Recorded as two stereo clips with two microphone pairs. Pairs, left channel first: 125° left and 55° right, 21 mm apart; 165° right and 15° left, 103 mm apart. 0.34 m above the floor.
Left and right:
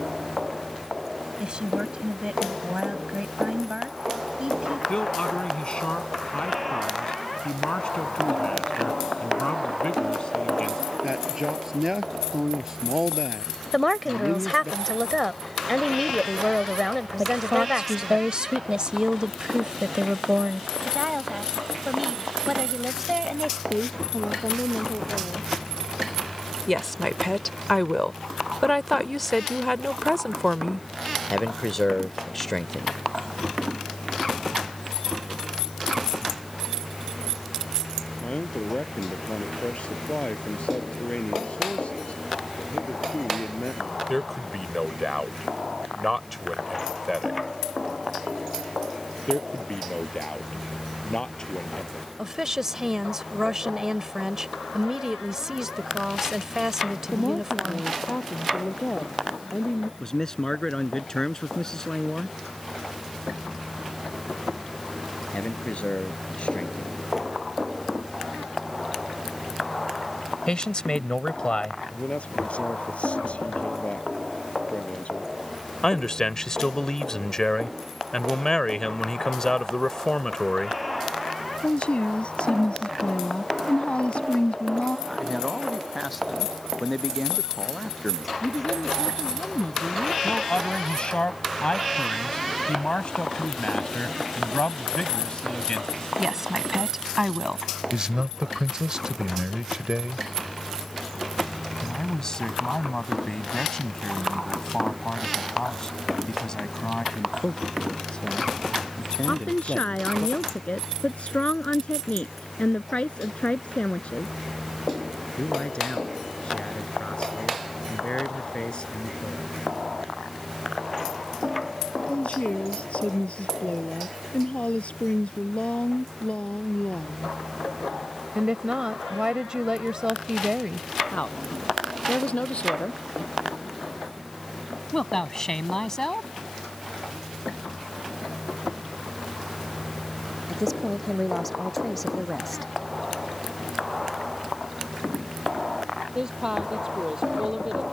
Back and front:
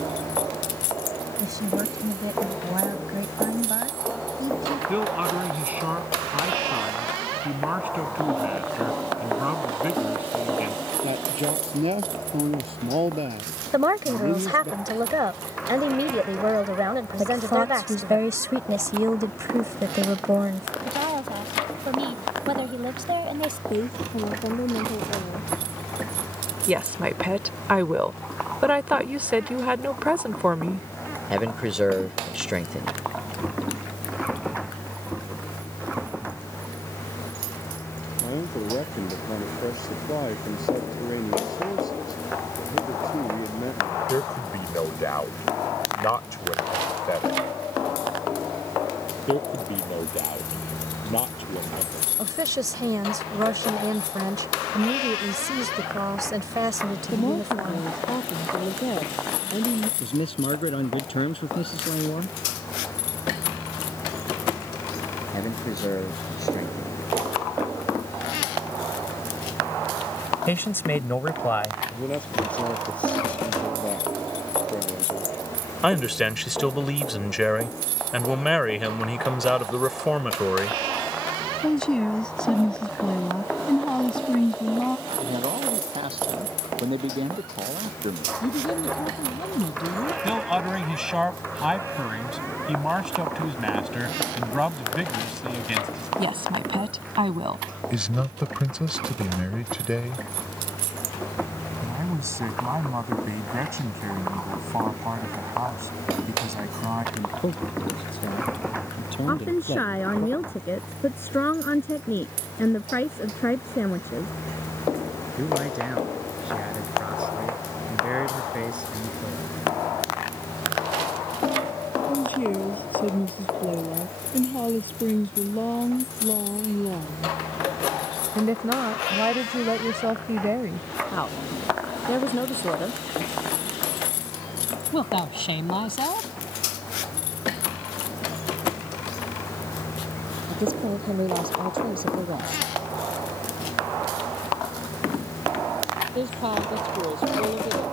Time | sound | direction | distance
1.4 | a woman speaking | 25° right | ?
4.9 | a man speaking | 85° left | ?
11.0 | a man speaking | 10° left | ?
13.7 | a woman speaking | 45° left | ?
17.2 | a woman speaking | 30° right | ?
20.9 | a woman speaking | 25° left | ?
23.7 | a woman speaking | straight behind | ?
26.7 | a woman speaking | 60° left | ?
31.3 | a man speaking | 85° left | ?
38.2 | a man speaking | 145° left | ?
44.1 | a man speaking | 145° right | ?
49.3 | a man speaking | straight behind | ?
52.2 | a woman speaking | straight ahead | ?
57.1 | a woman speaking | 150° left | ?
60.0 | a man speaking | 175° right | ?
65.3 | a man speaking | 145° left | ?
70.5 | a man speaking | 135° left | ?
71.9 | a man speaking | 120° left | ?
75.8 | a man speaking | 100° left | ?
81.6 | a woman speaking | 115° left | ?
85.1 | a man speaking | 35° left | ?
88.4 | a woman speaking | 160° left | ?
90.2 | a man speaking | 95° left | ?
96.2 | a woman speaking | 15° left | ?
97.9 | a man speaking | 60° right | ?
101.8 | a man speaking | 70° left | ?
107.2 | a man speaking | 170° left | ?
109.3 | a woman speaking | 130° left | ?
115.4 | a man speaking | 95° left | ?
122.1 | a woman speaking | 125° left | ?
128.3 | a woman speaking | 35° right | ?
131.1 | a woman speaking | 125° left | ?
134.9 | a man speaking | 175° right | ?
140.5 | a woman speaking | 40° left | ?
146.2 | a woman speaking | 5° left | ?